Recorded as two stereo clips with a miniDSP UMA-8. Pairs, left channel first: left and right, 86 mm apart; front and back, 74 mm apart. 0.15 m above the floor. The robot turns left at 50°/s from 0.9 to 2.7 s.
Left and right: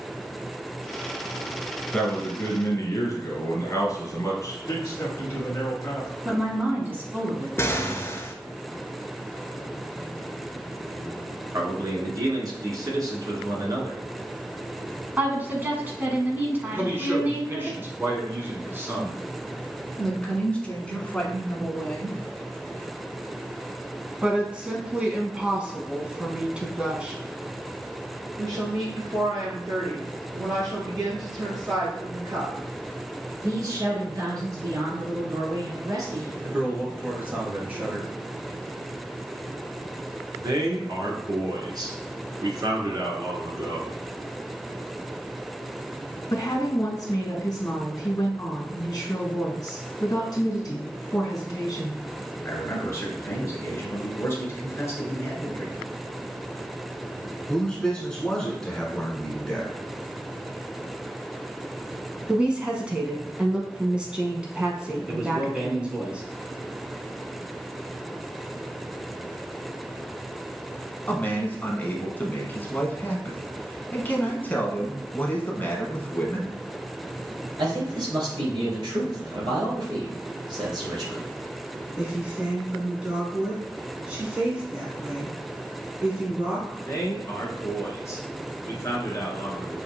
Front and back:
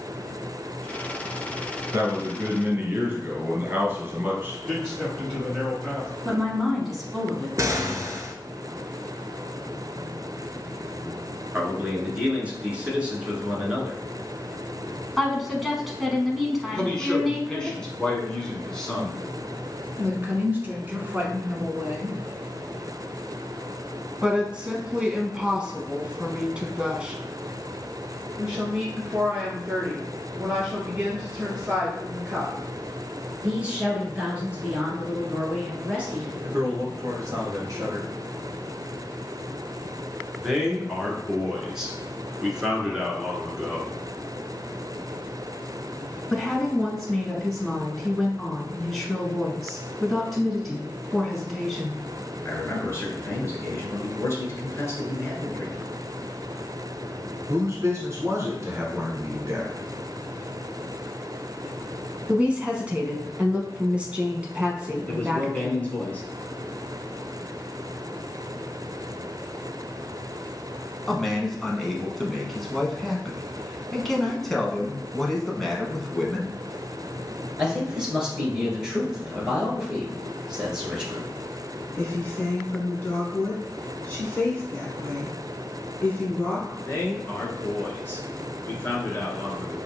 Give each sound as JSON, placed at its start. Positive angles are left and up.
{"t": 1.9, "sound": "a man speaking", "azimuth_deg": 165, "distance_m": 1.6}
{"t": 4.7, "sound": "a man speaking", "azimuth_deg": 80, "distance_m": 1.8}
{"t": 6.2, "sound": "a woman speaking", "azimuth_deg": -90, "distance_m": 1.5}
{"t": 7.6, "sound": "an explosion", "azimuth_deg": 145, "distance_m": 0.7}
{"t": 11.5, "sound": "a man speaking", "azimuth_deg": -115, "distance_m": 1.9}
{"t": 15.2, "sound": "a woman speaking", "azimuth_deg": -95, "distance_m": 1.0}
{"t": 16.8, "sound": "a man speaking", "azimuth_deg": -65, "distance_m": 1.4}
{"t": 20.0, "sound": "a woman speaking", "azimuth_deg": 150, "distance_m": 1.2}
{"t": 24.2, "sound": "a woman speaking", "azimuth_deg": -140, "distance_m": 1.2}
{"t": 28.4, "sound": "a woman speaking", "azimuth_deg": -105, "distance_m": 2.5}
{"t": 33.4, "sound": "a man speaking", "azimuth_deg": -115, "distance_m": 1.8}
{"t": 36.4, "sound": "a man speaking", "azimuth_deg": -155, "distance_m": 2.0}
{"t": 40.4, "sound": "a man speaking", "azimuth_deg": -100, "distance_m": 1.7}
{"t": 46.3, "sound": "a woman speaking", "azimuth_deg": 90, "distance_m": 2.5}
{"t": 52.5, "sound": "a man speaking", "azimuth_deg": 40, "distance_m": 1.9}
{"t": 57.5, "sound": "a man speaking", "azimuth_deg": 170, "distance_m": 1.4}
{"t": 62.3, "sound": "a woman speaking", "azimuth_deg": -145, "distance_m": 1.0}
{"t": 65.1, "sound": "a man speaking", "azimuth_deg": -35, "distance_m": 1.5}
{"t": 71.1, "sound": "a man speaking", "azimuth_deg": 80, "distance_m": 1.1}
{"t": 77.6, "sound": "a man speaking", "azimuth_deg": -105, "distance_m": 2.5}
{"t": 82.0, "sound": "a woman speaking", "azimuth_deg": -25, "distance_m": 1.6}
{"t": 86.8, "sound": "a man speaking", "azimuth_deg": 45, "distance_m": 1.6}